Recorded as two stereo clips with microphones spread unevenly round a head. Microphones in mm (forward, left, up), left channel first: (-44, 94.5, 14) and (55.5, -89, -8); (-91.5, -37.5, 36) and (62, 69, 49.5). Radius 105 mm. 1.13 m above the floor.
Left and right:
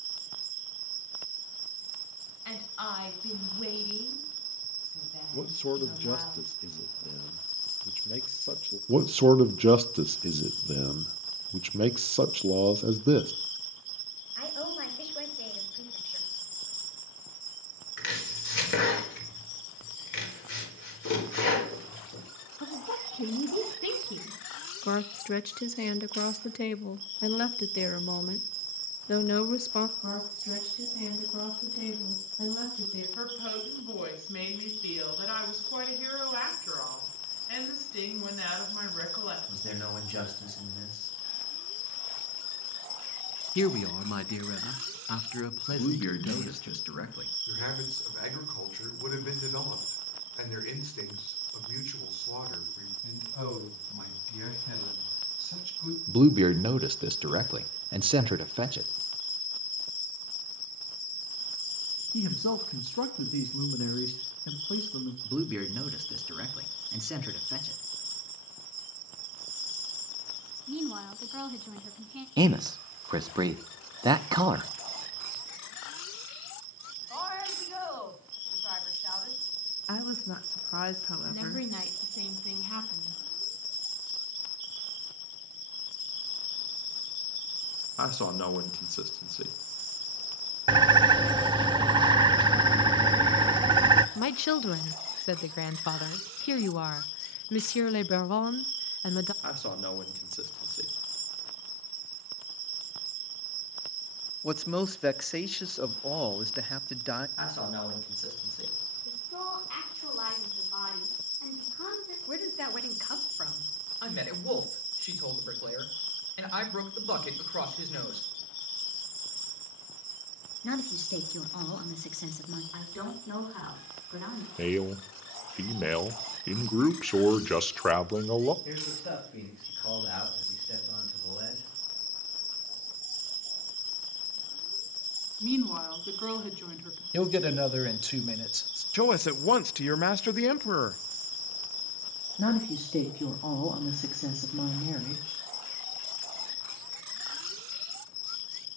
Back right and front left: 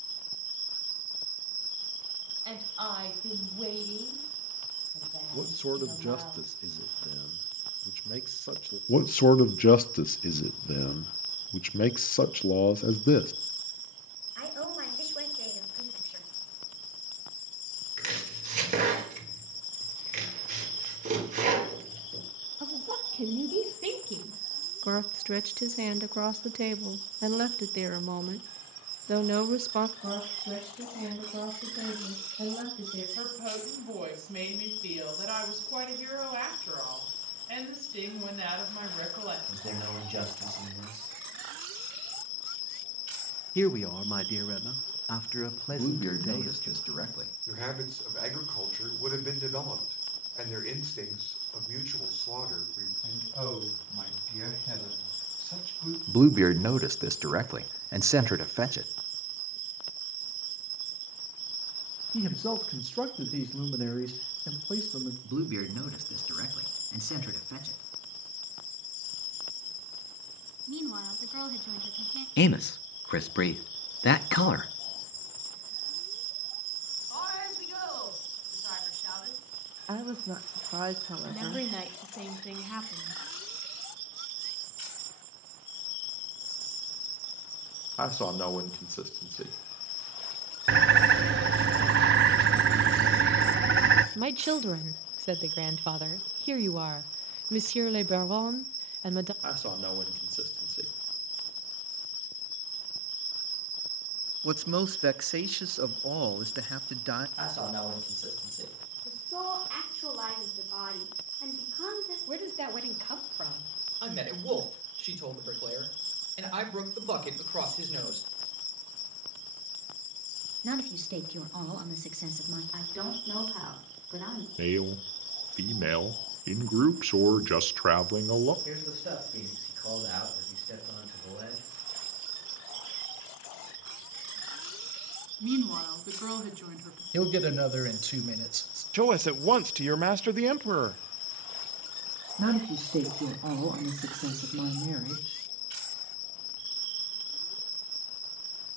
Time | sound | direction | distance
2.5 | a woman speaking | 100° left | 5 m
5.3 | a man speaking | 65° left | 1.0 m
8.9 | a man speaking | 115° right | 0.6 m
14.3 | a woman speaking | 70° left | 4 m
18.0 | chopping | 85° left | 4.5 m
22.6 | a woman speaking | 90° left | 2 m
24.8 | a woman speaking | 70° left | 1.0 m
30.0 | a woman speaking | 95° left | 5.5 m
33.1 | a woman speaking | 95° left | 10 m
39.5 | a man speaking | 90° left | 7.5 m
43.5 | a man speaking | 135° left | 0.7 m
45.7 | a man speaking | 150° left | 1.3 m
47.5 | a man speaking | 130° left | 4 m
53.0 | a man speaking | 130° left | 8.5 m
56.1 | a man speaking | 35° right | 0.6 m
62.1 | a man speaking | 125° left | 1.5 m
65.2 | a man speaking | 25° left | 2 m
70.7 | a woman speaking | 20° left | 1.7 m
72.4 | a man speaking | 130° right | 0.6 m
77.1 | a woman speaking | 40° left | 4 m
79.9 | a woman speaking | 100° left | 1.0 m
81.3 | a woman speaking | 125° left | 2 m
88.0 | a man speaking | 135° left | 1.5 m
90.7 | a bird | 10° left | 0.7 m
94.2 | a woman speaking | 90° left | 0.5 m
99.4 | a man speaking | 80° left | 2.5 m
104.4 | a man speaking | 30° left | 0.6 m
107.4 | a man speaking | 85° left | 6.5 m
109.0 | a woman speaking | 120° left | 3.5 m
112.3 | a woman speaking | 90° left | 2.5 m
114.0 | a man speaking | 90° left | 4 m
120.6 | a woman speaking | 80° left | 2.0 m
122.7 | a woman speaking | 115° left | 10 m
124.6 | a man speaking | 30° left | 0.8 m
128.7 | a man speaking | 80° left | 6 m
135.4 | a woman speaking | 30° left | 3 m
137.1 | a man speaking | 25° left | 1.6 m
138.9 | a man speaking | 80° left | 0.6 m
142.4 | a woman speaking | 60° left | 1.6 m